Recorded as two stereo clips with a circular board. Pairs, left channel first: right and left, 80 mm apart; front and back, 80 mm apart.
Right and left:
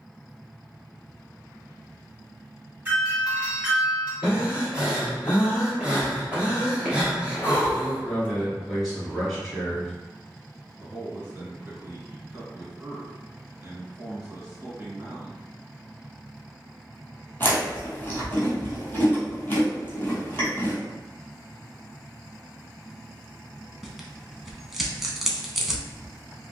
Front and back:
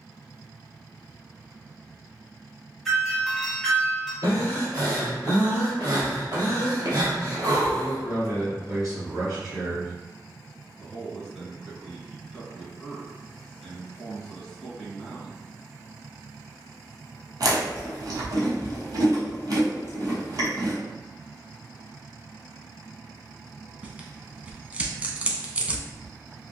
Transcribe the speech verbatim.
Found a place of rest chairs. The hole was then quickly heaped up with earth and formed a sloping mound.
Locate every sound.
2.9 s a doorbell: 95° left, 1.6 m
4.2 s breathing: 165° left, 2.0 m
7.7 s a man speaking: straight behind, 1.8 m
10.8 s a man speaking: 85° left, 1.2 m
17.4 s chewing: 155° right, 1.3 m
23.8 s tearing paper: 175° left, 0.5 m